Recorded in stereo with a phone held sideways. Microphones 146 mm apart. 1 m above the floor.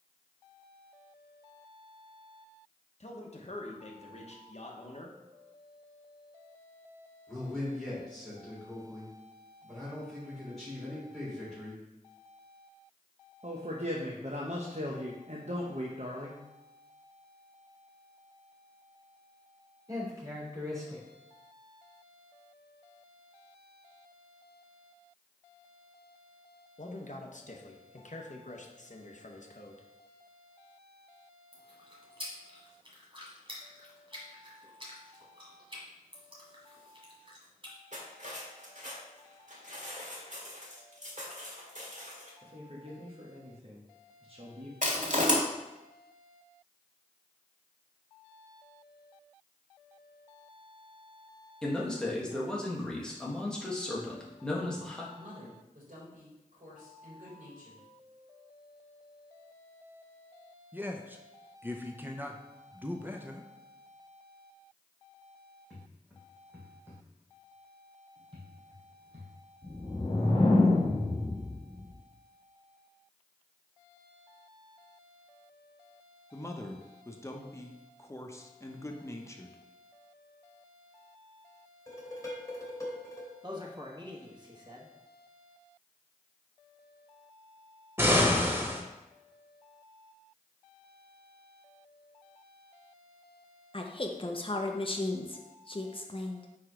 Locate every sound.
3.0 s a man speaking: 50° left (ahead or behind), 1.1 m
7.3 s a man speaking: centre (ahead or behind), 3 m
13.4 s a man speaking: 55° right (ahead or behind), 0.7 m
19.9 s a man speaking: 25° right (ahead or behind), 3 m
26.8 s a man speaking: 60° left (ahead or behind), 0.9 m
31.5 s chewing: 40° right (ahead or behind), 1.8 m
37.9 s cutlery clinking: 60° right (ahead or behind), 1.4 m
42.4 s a man speaking: 45° right (ahead or behind), 1.2 m
44.8 s crushing: 65° right (ahead or behind), 1.7 m
51.6 s a man speaking: 5° left (ahead or behind), 1.4 m
55.1 s a man speaking: 60° right (ahead or behind), 3 m
60.7 s a man speaking: 15° right (ahead or behind), 0.6 m
65.7 s footsteps: centre (ahead or behind), 3 m; by 69.3 s 55° right (ahead or behind), 2.5 m
69.6 s a whoosh: 40° left (ahead or behind), 1.2 m
76.3 s a man speaking: 20° left (ahead or behind), 0.8 m
81.9 s dishes clattering: 20° left (ahead or behind), 3 m
83.4 s a man speaking: 30° right (ahead or behind), 1.3 m
88.0 s an explosion: 15° right (ahead or behind), 0.8 m
93.7 s a woman speaking: 40° left (ahead or behind), 0.7 m